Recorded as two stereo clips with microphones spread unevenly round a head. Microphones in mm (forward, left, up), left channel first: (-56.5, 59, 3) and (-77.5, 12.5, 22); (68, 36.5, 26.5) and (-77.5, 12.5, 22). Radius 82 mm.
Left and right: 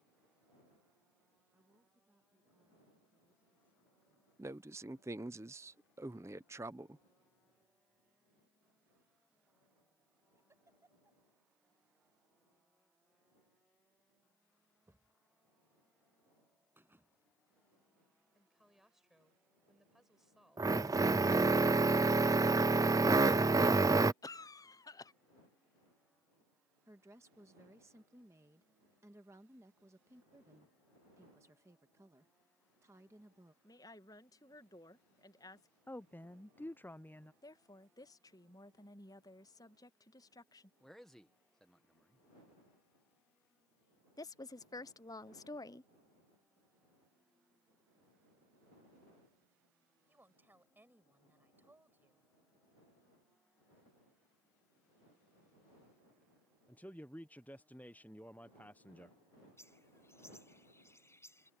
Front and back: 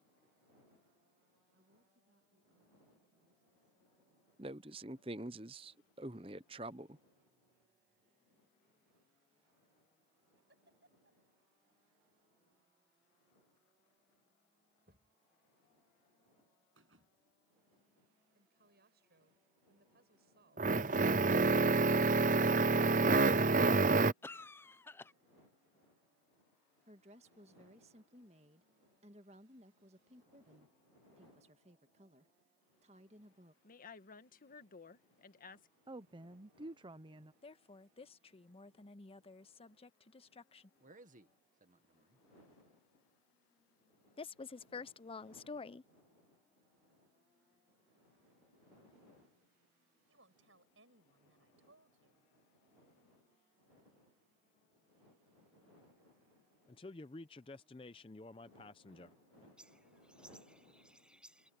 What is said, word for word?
Noticing things is only a trouble. Her dress was very simply made, and around the neck was a pink ribbon. Pink was her favorite color, tied in a bow. May I run to her door and ask, "Oh, Ben, do draw me enough." Therefore, this tree, more than any other, is subject to destruction. "Where is he?" said Montgomery. This was his first long story. You won't tell anyone that I told you. Until you reach your destination, you are my passenger.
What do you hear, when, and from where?
1.5 s a woman speaking: 175° right
4.4 s a man speaking: 110° right
10.3 s a giggle: 140° right
14.9 s a thud: 135° right
16.8 s a thud: 155° right
18.4 s a woman speaking: 165° left
20.6 s a drill: 125° right
24.2 s a cough: 80° left
26.9 s a woman speaking: 115° right
33.6 s a woman speaking: 45° left
35.9 s a woman speaking: 130° left
37.4 s a woman speaking: 60° left
40.8 s a man speaking: 150° left
44.2 s a woman speaking: 65° left
50.1 s a woman speaking: 160° right
56.7 s a man speaking: 25° right
59.6 s a bird: 105° left